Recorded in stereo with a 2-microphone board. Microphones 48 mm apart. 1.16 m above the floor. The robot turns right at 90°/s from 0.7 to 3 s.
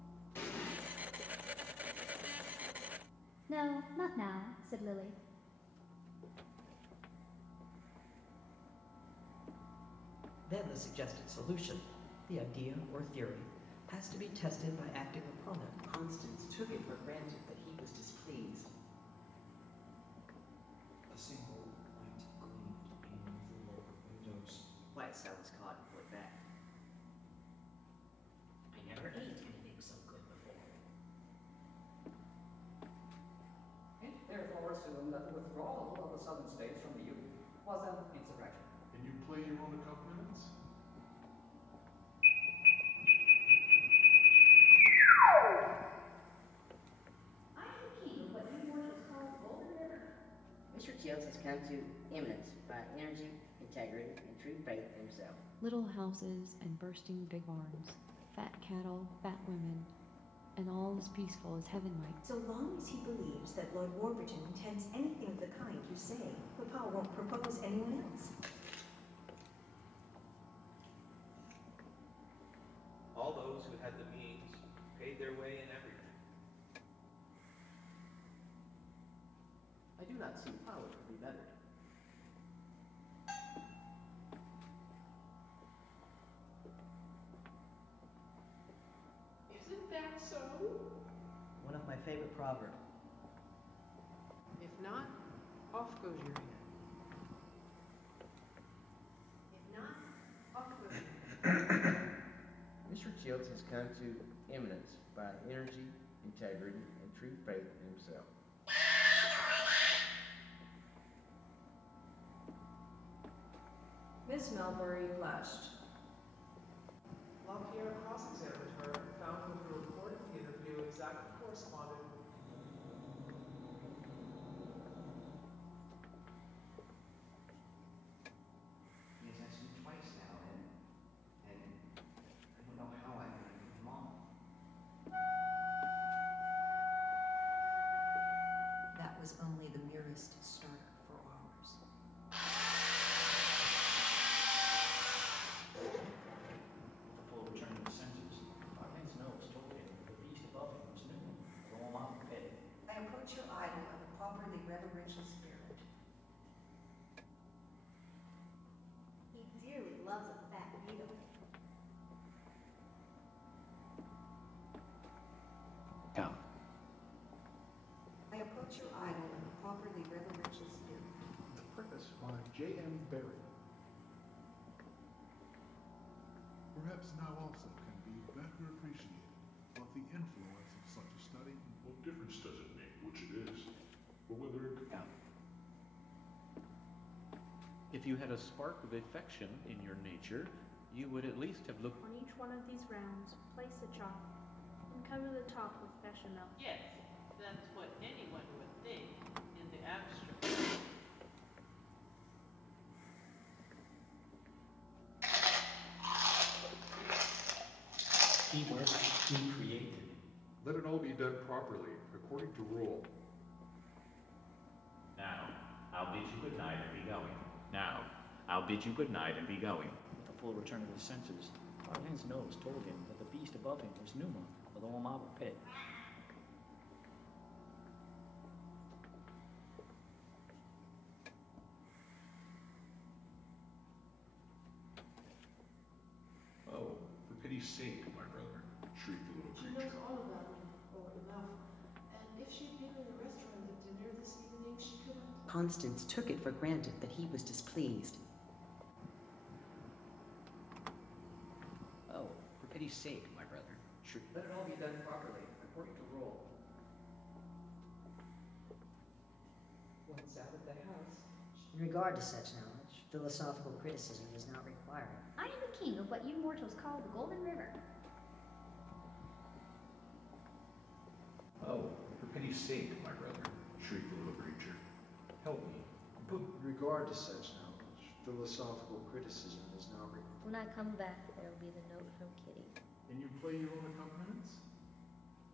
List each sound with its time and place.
0.3 s an explosion: 55° left (ahead or behind), 1.3 m
3.5 s a woman speaking: 35° right (ahead or behind), 0.6 m
10.5 s a man speaking: 25° left (ahead or behind), 1.4 m
15.9 s a woman speaking: 75° right (ahead or behind), 4.5 m
21.1 s a man speaking: centre (ahead or behind), 3 m
24.9 s a man speaking: centre (ahead or behind), 2 m
28.7 s a woman speaking: 30° right (ahead or behind), 4 m
34.0 s a man speaking: 70° right (ahead or behind), 5.5 m
38.9 s a man speaking: 60° right (ahead or behind), 3.5 m
42.2 s an alarm: 65° right (ahead or behind), 2 m
47.5 s a woman speaking: 45° right (ahead or behind), 5.5 m
50.7 s a man speaking: 40° right (ahead or behind), 1.9 m
55.6 s a woman speaking: 30° right (ahead or behind), 0.5 m
62.2 s a woman speaking: 65° right (ahead or behind), 2 m
68.4 s chewing: 55° right (ahead or behind), 0.7 m
73.1 s a man speaking: 40° right (ahead or behind), 3 m
80.0 s a man speaking: 60° right (ahead or behind), 1.2 m
83.3 s a bell: 10° right (ahead or behind), 2.5 m
89.5 s a woman speaking: 35° right (ahead or behind), 4 m
91.6 s a man speaking: 50° left (ahead or behind), 0.8 m
94.6 s a woman speaking: 10° left (ahead or behind), 0.8 m
99.5 s a woman speaking: 70° right (ahead or behind), 4.5 m
100.9 s throat clearing: 75° right (ahead or behind), 1.1 m
102.9 s a man speaking: 40° left (ahead or behind), 0.7 m
108.7 s a shout: 40° right (ahead or behind), 1.9 m
114.2 s a woman speaking: 80° right, 2.5 m
117.4 s a woman speaking: 5° right (ahead or behind), 4 m
122.3 s breathing: 85° right, 1.7 m
129.2 s a man speaking: 65° right (ahead or behind), 4 m
135.1 s a flute: 70° right (ahead or behind), 1.0 m
138.9 s a woman speaking: 85° right, 1.1 m
142.3 s a drill: 25° right (ahead or behind), 1.0 m
145.7 s a zipper: centre (ahead or behind), 2 m
147.1 s a man speaking: 55° right (ahead or behind), 5.5 m
152.9 s a woman speaking: 80° right, 5.5 m
159.3 s a woman speaking: 60° right (ahead or behind), 3 m
166.2 s a man speaking: 5° left (ahead or behind), 0.5 m
168.3 s a woman speaking: 30° left (ahead or behind), 1.1 m
171.5 s a man speaking: 15° right (ahead or behind), 1.8 m
176.8 s a man speaking: 10° left (ahead or behind), 0.6 m
181.8 s a man speaking: 15° right (ahead or behind), 4 m
184.9 s a man speaking: 55° right (ahead or behind), 1.1 m
187.9 s a man speaking: 10° left (ahead or behind), 0.7 m
192.0 s a woman speaking: 45° left (ahead or behind), 0.8 m
196.6 s a woman speaking: 5° right (ahead or behind), 4 m
200.4 s an explosion: 10° left (ahead or behind), 0.9 m
205.2 s chewing: 60° right (ahead or behind), 0.7 m
208.5 s a man speaking: 80° right, 2.5 m
210.6 s a man speaking: 20° left (ahead or behind), 1.0 m
215.2 s a man speaking: 55° right (ahead or behind), 3 m
217.7 s a man speaking: 20° right (ahead or behind), 0.7 m
220.2 s a man speaking: 20° right (ahead or behind), 0.7 m
225.6 s a cat meowing: 30° right (ahead or behind), 4 m
231.6 s tapping: 20° right (ahead or behind), 1.4 m
236.7 s a man speaking: 5° right (ahead or behind), 1.6 m
239.5 s a woman speaking: 75° right (ahead or behind), 5.5 m
245.5 s a woman speaking: 20° left (ahead or behind), 0.8 m
252.1 s a man speaking: 15° left (ahead or behind), 0.8 m
254.3 s a man speaking: 70° right (ahead or behind), 3.5 m
260.1 s a woman speaking: 55° right (ahead or behind), 3 m
261.7 s a man speaking: 15° left (ahead or behind), 1.3 m
265.4 s a woman speaking: 15° right (ahead or behind), 1.1 m
271.6 s a man speaking: 65° right (ahead or behind), 1.8 m
276.6 s a man speaking: 5° right (ahead or behind), 1.8 m
280.4 s a woman speaking: 15° right (ahead or behind), 0.7 m
283.1 s a man speaking: 15° right (ahead or behind), 1.6 m